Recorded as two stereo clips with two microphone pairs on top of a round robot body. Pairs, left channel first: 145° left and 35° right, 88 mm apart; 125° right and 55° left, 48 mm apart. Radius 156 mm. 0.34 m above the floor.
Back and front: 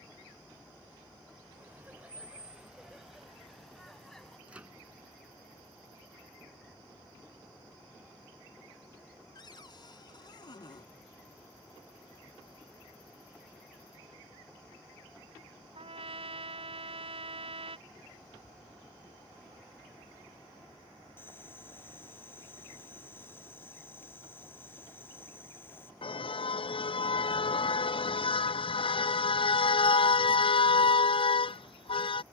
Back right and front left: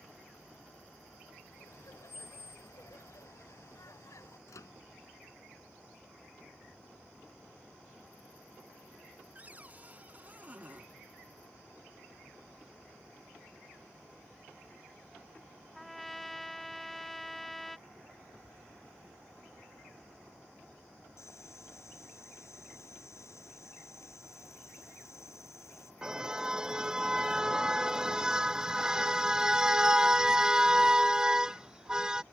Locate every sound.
1.5 s laughter: 100° right; by 4.4 s 130° right
4.5 s a microwave: 110° right
9.3 s a cupboard door: 110° left
15.7 s a trumpet: 40° right
21.2 s boiling: 145° right
26.0 s a car horn: 130° left